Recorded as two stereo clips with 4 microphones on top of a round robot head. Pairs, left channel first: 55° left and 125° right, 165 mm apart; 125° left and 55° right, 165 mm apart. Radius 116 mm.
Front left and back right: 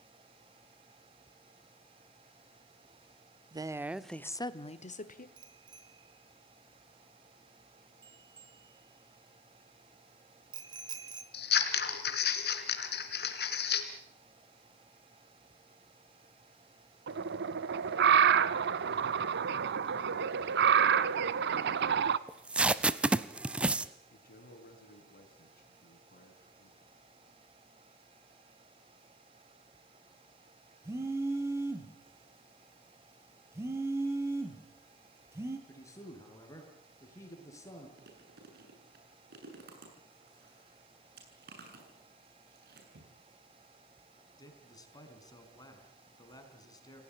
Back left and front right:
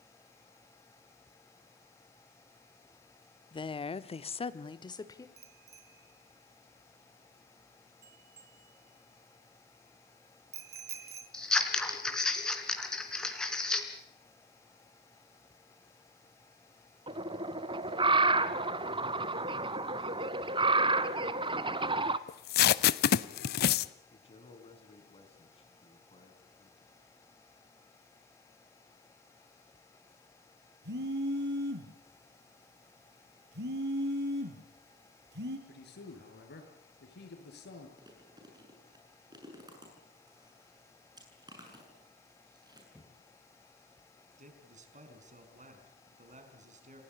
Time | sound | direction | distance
3.5 | a woman speaking | straight behind | 1.4 m
5.4 | a bicycle bell | 65° right | 3.5 m
11.3 | scissors | 40° left | 2.5 m
17.1 | a bird | 115° right | 0.7 m
22.3 | tape being pulled | 150° left | 0.6 m
24.1 | a man speaking | 75° left | 5 m
30.8 | a phone buzzing | 50° right | 3.5 m
35.7 | a man speaking | 125° left | 6.5 m
38.0 | chewing | 120° right | 7.5 m
42.9 | a thud | 135° right | 6 m
44.4 | a man speaking | 10° right | 4.5 m